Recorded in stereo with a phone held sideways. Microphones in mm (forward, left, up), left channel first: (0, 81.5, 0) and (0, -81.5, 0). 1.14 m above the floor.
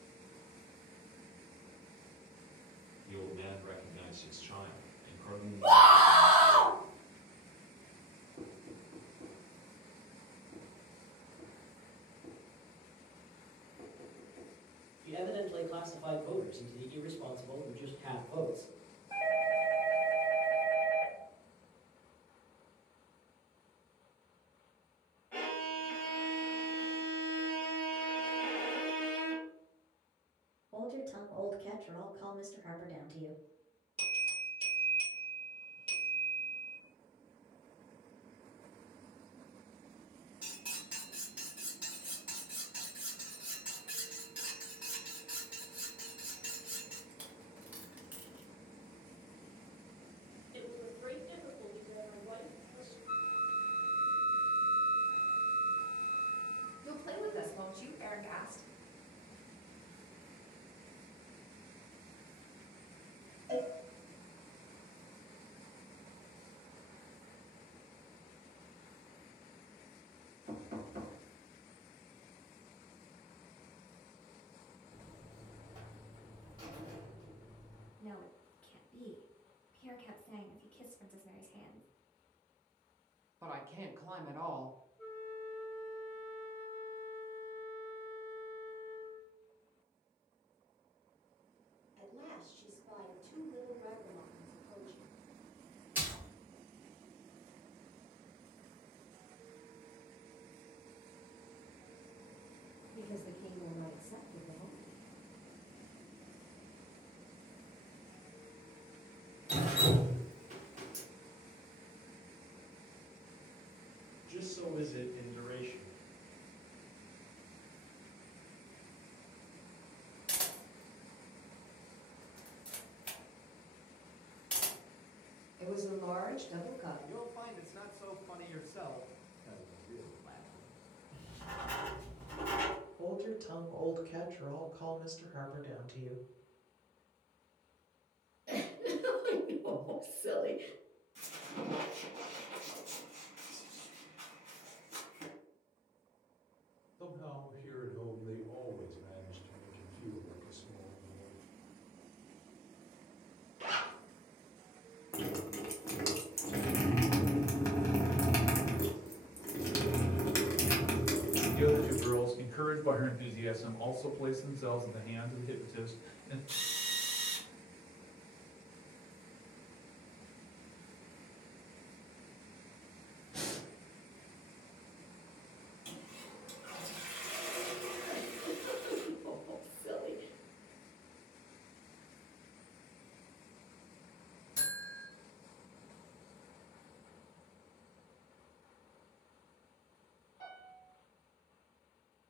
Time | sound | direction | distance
3.0 | a man speaking | 35° right (ahead or behind) | 1.5 m
5.6 | a scream | 35° right (ahead or behind) | 1.5 m
8.4 | knocking | 60° right (ahead or behind) | 0.8 m
15.0 | a man speaking | 35° right (ahead or behind) | 1.4 m
19.1 | a doorbell | 20° right (ahead or behind) | 1.0 m
25.3 | a violin | 10° left (ahead or behind) | 1.1 m
30.7 | a woman speaking | 25° right (ahead or behind) | 1.1 m
34.0 | a bell | 40° right (ahead or behind) | 1.2 m
40.4 | cutlery clinking | 10° right (ahead or behind) | 1.2 m
47.1 | a dropped coin | 10° right (ahead or behind) | 0.5 m
50.5 | a woman speaking | 30° right (ahead or behind) | 1.4 m
53.1 | a flute | 35° right (ahead or behind) | 0.9 m
56.8 | a woman speaking | 25° left (ahead or behind) | 0.9 m
63.5 | a cowbell | 15° right (ahead or behind) | 0.9 m
70.5 | knocking | 75° right (ahead or behind) | 1.0 m
74.9 | a buzzer | 35° right (ahead or behind) | 1.4 m
78.0 | a woman speaking | 10° left (ahead or behind) | 0.9 m
83.4 | a woman speaking | 15° right (ahead or behind) | 0.5 m
85.0 | a flute | 10° left (ahead or behind) | 0.7 m
92.0 | a woman speaking | 40° right (ahead or behind) | 1.5 m
96.0 | a splash | 10° right (ahead or behind) | 1.1 m
102.9 | a woman speaking | 50° left (ahead or behind) | 0.5 m
109.5 | dripping | 45° right (ahead or behind) | 0.9 m
114.3 | a man speaking | 45° right (ahead or behind) | 1.2 m
120.3 | a camera shutter | 5° left (ahead or behind) | 0.8 m
125.6 | a woman speaking | 25° right (ahead or behind) | 0.8 m
127.0 | a man speaking | 15° left (ahead or behind) | 0.6 m
131.1 | writing | 10° left (ahead or behind) | 0.8 m
133.0 | a woman speaking | 55° right (ahead or behind) | 0.9 m
138.5 | a giggle | 75° right (ahead or behind) | 0.9 m
141.2 | a squeak | 45° right (ahead or behind) | 1.3 m
147.0 | a man speaking | 20° left (ahead or behind) | 1.4 m
153.6 | a zipper | 50° right (ahead or behind) | 0.6 m
155.1 | dripping | 15° left (ahead or behind) | 0.7 m
161.5 | a man speaking | 85° left | 0.8 m
166.5 | a drill | 35° right (ahead or behind) | 0.9 m
173.3 | breathing | 5° left (ahead or behind) | 0.5 m
175.8 | a toilet flushing | 15° right (ahead or behind) | 1.1 m
178.1 | a giggle | 30° left (ahead or behind) | 1.2 m
184.6 | a buzzer | 25° left (ahead or behind) | 1.5 m
190.4 | a piano | 30° left (ahead or behind) | 1.3 m